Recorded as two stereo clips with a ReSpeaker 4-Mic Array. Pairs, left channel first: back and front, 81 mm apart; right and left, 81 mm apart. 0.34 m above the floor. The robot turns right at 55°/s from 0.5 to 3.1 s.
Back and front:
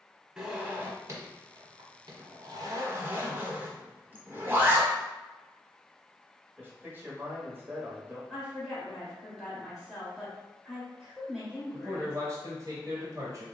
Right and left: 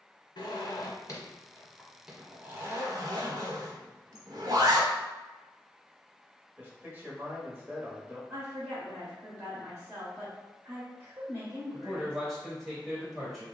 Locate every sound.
0.4 s a zipper: 80° right, 1.1 m; by 4.9 s 65° left, 1.1 m
6.6 s a man speaking: 45° left, 1.1 m
8.3 s a woman speaking: 80° left, 1.4 m
11.7 s a man speaking: straight ahead, 1.3 m